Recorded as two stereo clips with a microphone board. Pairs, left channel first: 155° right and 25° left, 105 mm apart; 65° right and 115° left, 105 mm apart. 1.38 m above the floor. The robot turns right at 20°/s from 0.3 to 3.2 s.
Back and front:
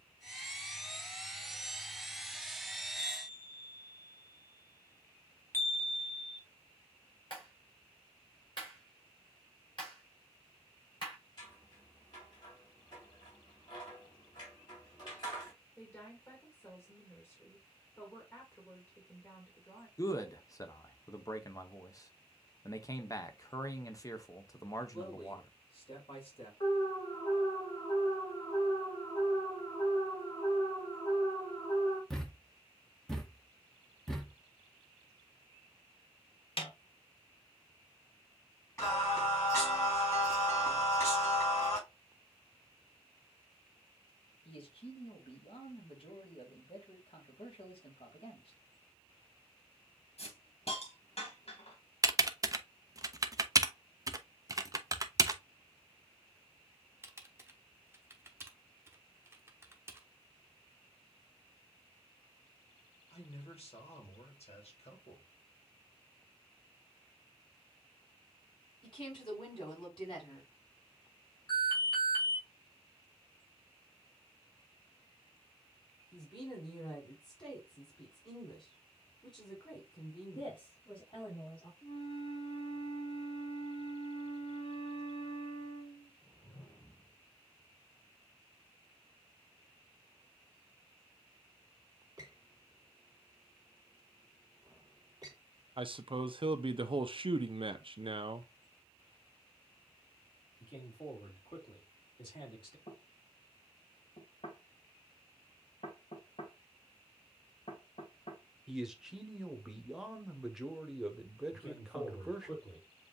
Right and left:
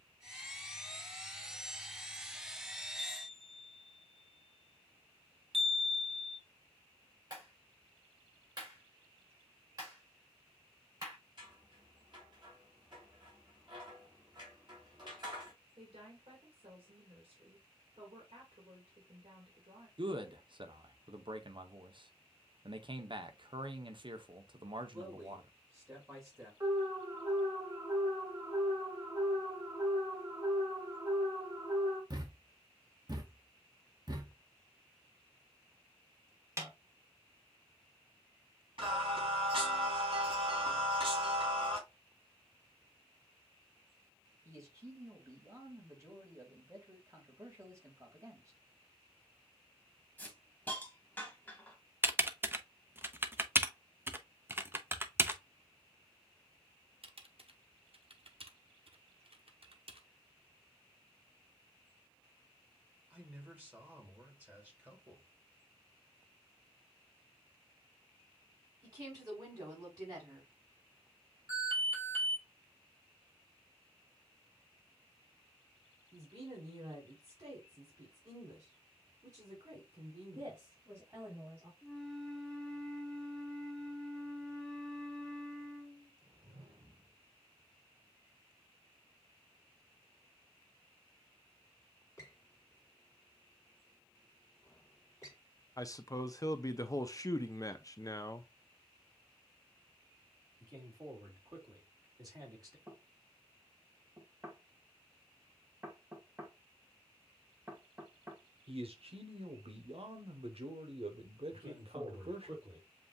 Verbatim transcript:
They dined by themselves in the nursery, but were afterward taken down to the drawing room. Good, said I, with a break in my voice. And they came back, hurrying and fearful, to the margin Slowly, of the water. Step by step. He is genial beyond the majority of inveterate controversialists and propagandists. I never saw a more attached couple. He came to the window and looked in at her. He's been in the United States and speaks English, which is a great convenience. This was Eleanor's office. I suppose he'll be the whole shooting match now. He came forward quickly, his hand extended. He is genial beyond the majority of inveterate controversial.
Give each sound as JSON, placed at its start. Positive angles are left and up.
{"t": 3.0, "sound": "a chime", "azimuth_deg": 130, "distance_m": 1.2}
{"t": 7.3, "sound": "a clap", "azimuth_deg": 160, "distance_m": 4.5}
{"t": 11.4, "sound": "scissors", "azimuth_deg": 155, "distance_m": 3.5}
{"t": 15.8, "sound": "a woman speaking", "azimuth_deg": 135, "distance_m": 1.8}
{"t": 20.0, "sound": "a man speaking", "azimuth_deg": 145, "distance_m": 0.7}
{"t": 24.9, "sound": "a man speaking", "azimuth_deg": 175, "distance_m": 2.5}
{"t": 26.6, "sound": "an alarm", "azimuth_deg": 170, "distance_m": 1.8}
{"t": 32.1, "sound": "a thud", "azimuth_deg": 120, "distance_m": 1.0}
{"t": 36.6, "sound": "a snare drum", "azimuth_deg": 175, "distance_m": 1.1}
{"t": 38.8, "sound": "singing", "azimuth_deg": 145, "distance_m": 4.0}
{"t": 44.5, "sound": "a man speaking", "azimuth_deg": 175, "distance_m": 1.9}
{"t": 50.2, "sound": "a hiss", "azimuth_deg": -140, "distance_m": 1.4}
{"t": 52.0, "sound": "typing on a keyboard", "azimuth_deg": 55, "distance_m": 0.5}
{"t": 57.0, "sound": "typing on a keyboard", "azimuth_deg": 90, "distance_m": 0.8}
{"t": 63.1, "sound": "a man speaking", "azimuth_deg": -175, "distance_m": 1.9}
{"t": 68.8, "sound": "a woman speaking", "azimuth_deg": 165, "distance_m": 4.0}
{"t": 71.5, "sound": "an alarm", "azimuth_deg": 155, "distance_m": 4.0}
{"t": 76.1, "sound": "a woman speaking", "azimuth_deg": 160, "distance_m": 4.0}
{"t": 80.3, "sound": "a woman speaking", "azimuth_deg": 170, "distance_m": 3.5}
{"t": 81.8, "sound": "a flute", "azimuth_deg": -155, "distance_m": 1.7}
{"t": 86.2, "sound": "a whoosh", "azimuth_deg": 160, "distance_m": 4.5}
{"t": 92.2, "sound": "a squeak", "azimuth_deg": -15, "distance_m": 1.8}
{"t": 95.8, "sound": "a man speaking", "azimuth_deg": -10, "distance_m": 0.6}
{"t": 100.6, "sound": "a man speaking", "azimuth_deg": 165, "distance_m": 2.5}
{"t": 102.9, "sound": "knocking", "azimuth_deg": 180, "distance_m": 1.2}
{"t": 108.7, "sound": "a man speaking", "azimuth_deg": 110, "distance_m": 1.0}
{"t": 111.5, "sound": "a man speaking", "azimuth_deg": 160, "distance_m": 4.0}